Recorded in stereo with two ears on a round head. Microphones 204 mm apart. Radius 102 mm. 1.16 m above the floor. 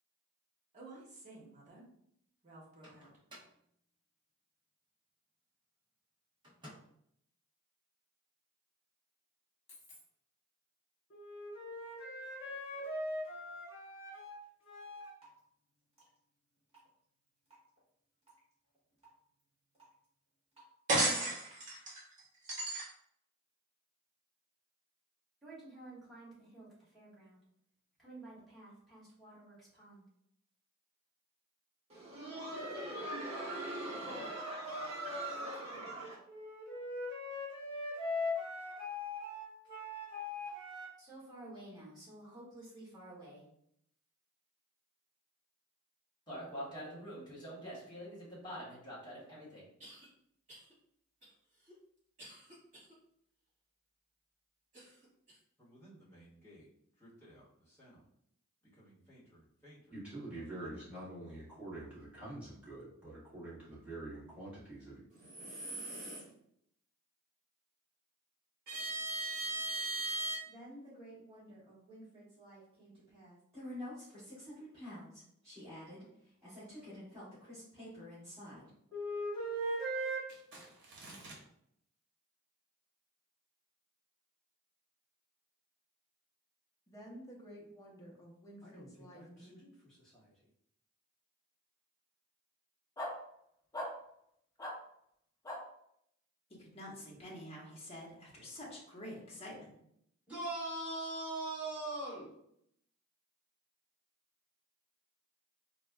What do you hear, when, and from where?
0.7 s a woman speaking: 35° right (ahead or behind), 1.2 m
2.8 s a microwave: 20° right (ahead or behind), 0.7 m
9.7 s a dropped coin: 30° left (ahead or behind), 1.2 m
11.1 s a flute: 60° left (ahead or behind), 1.2 m
15.2 s dripping: 30° right (ahead or behind), 1.2 m
20.9 s breaking glass: 35° right (ahead or behind), 1.0 m
25.4 s a woman speaking: centre (ahead or behind), 1.4 m
31.9 s laughter: 30° right (ahead or behind), 0.9 m
36.3 s a flute: 20° right (ahead or behind), 1.3 m
41.0 s a woman speaking: 20° right (ahead or behind), 1.5 m
46.3 s a man speaking: 20° left (ahead or behind), 1.3 m
49.8 s a cough: 40° right (ahead or behind), 1.8 m
55.6 s a man speaking: 15° left (ahead or behind), 1.3 m
59.9 s a man speaking: 5° right (ahead or behind), 1.5 m
65.1 s breathing: 35° right (ahead or behind), 1.8 m
68.7 s a violin: 45° right (ahead or behind), 0.8 m
70.5 s a woman speaking: 25° right (ahead or behind), 1.3 m
73.5 s a woman speaking: 15° right (ahead or behind), 1.9 m
78.9 s a flute: 5° left (ahead or behind), 1.9 m
80.3 s crumpling: 50° right (ahead or behind), 0.8 m
86.9 s a woman speaking: 15° left (ahead or behind), 0.6 m
88.6 s a man speaking: centre (ahead or behind), 1.9 m
93.0 s a dog barking: 15° left (ahead or behind), 0.6 m
96.5 s a woman speaking: 30° left (ahead or behind), 0.9 m
100.3 s a shout: 5° right (ahead or behind), 1.9 m